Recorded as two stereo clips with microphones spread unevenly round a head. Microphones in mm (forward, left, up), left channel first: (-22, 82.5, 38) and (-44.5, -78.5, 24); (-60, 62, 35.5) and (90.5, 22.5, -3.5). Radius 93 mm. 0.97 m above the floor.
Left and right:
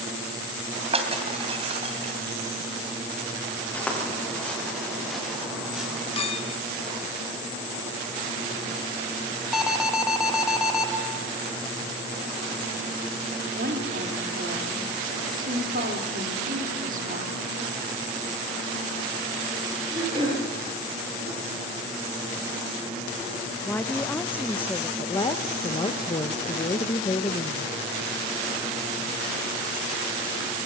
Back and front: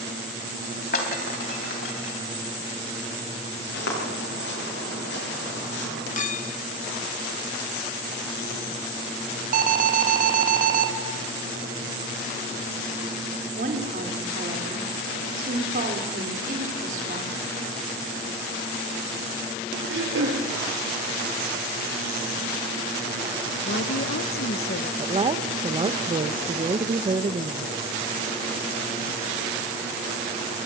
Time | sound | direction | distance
0.9 | breaking glass | 150° right | 3 m
3.7 | footsteps | 165° left | 9.5 m
6.2 | a clink | 135° left | 0.8 m
9.5 | an alarm | 10° right | 1.8 m
13.6 | a woman speaking | 60° right | 3.5 m
19.9 | throat clearing | 30° right | 5 m
23.6 | a woman speaking | 165° left | 0.8 m
25.0 | a woman speaking | 20° left | 0.8 m